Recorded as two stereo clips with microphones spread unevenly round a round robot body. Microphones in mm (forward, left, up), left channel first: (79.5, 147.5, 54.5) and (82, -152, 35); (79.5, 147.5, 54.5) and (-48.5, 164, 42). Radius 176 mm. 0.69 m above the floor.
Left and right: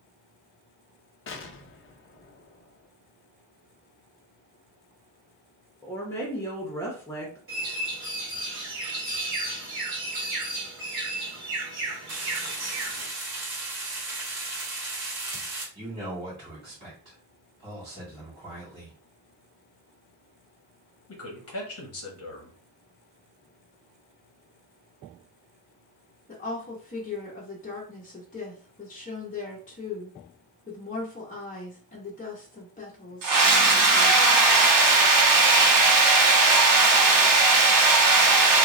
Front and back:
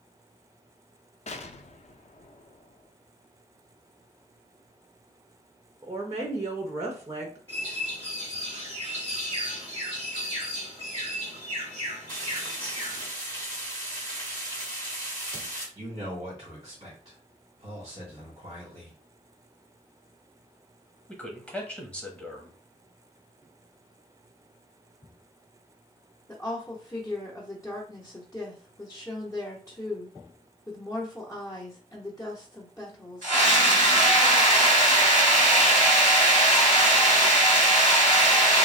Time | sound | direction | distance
1.3 | an explosion | 35° left | 0.5 m
5.8 | a woman speaking | 170° left | 0.6 m
7.5 | a bird | 85° right | 1.4 m
12.1 | frying | 135° right | 1.0 m
15.8 | a man speaking | 150° right | 1.4 m
21.1 | a man speaking | 75° left | 1.2 m
26.3 | a woman speaking | 45° left | 0.9 m
33.2 | a scream | 90° right | 1.6 m